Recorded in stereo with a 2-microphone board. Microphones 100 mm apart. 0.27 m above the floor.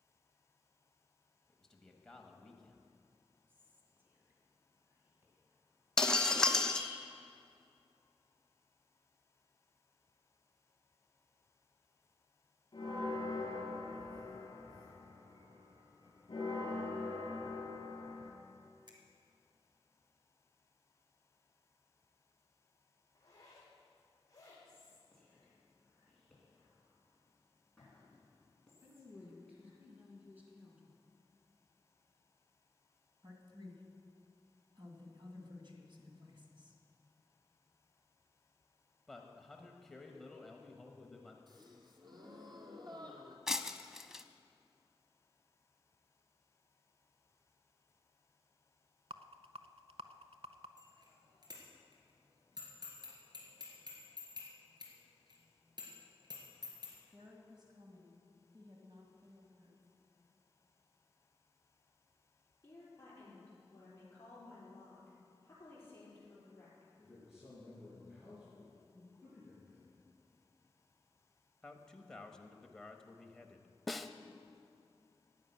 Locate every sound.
1.5 s a man speaking: 5° left (ahead or behind), 1.5 m
3.5 s whispering: 20° right (ahead or behind), 2.5 m
6.0 s breaking glass: 10° left (ahead or behind), 0.9 m
12.7 s a bell: 50° left (ahead or behind), 4 m
18.9 s a finger snap: 50° right (ahead or behind), 2 m
23.1 s a zipper: 35° left (ahead or behind), 4.5 m
24.6 s whispering: 5° left (ahead or behind), 3 m
28.8 s a woman speaking: 15° right (ahead or behind), 3.5 m
33.2 s a man speaking: 55° right (ahead or behind), 2 m
39.1 s a man speaking: 5° left (ahead or behind), 1.0 m
41.5 s a gasp: 45° right (ahead or behind), 1.8 m
43.5 s breaking glass: 5° right (ahead or behind), 0.6 m
49.1 s a rattle: 85° right, 0.6 m
50.8 s a bicycle bell: 45° right (ahead or behind), 3 m
57.1 s a woman speaking: 50° right (ahead or behind), 1.8 m
62.6 s a woman speaking: 25° left (ahead or behind), 6 m
67.0 s a man speaking: 5° right (ahead or behind), 4.5 m
71.6 s a man speaking: 5° left (ahead or behind), 1.0 m
73.9 s a snare drum: centre (ahead or behind), 0.5 m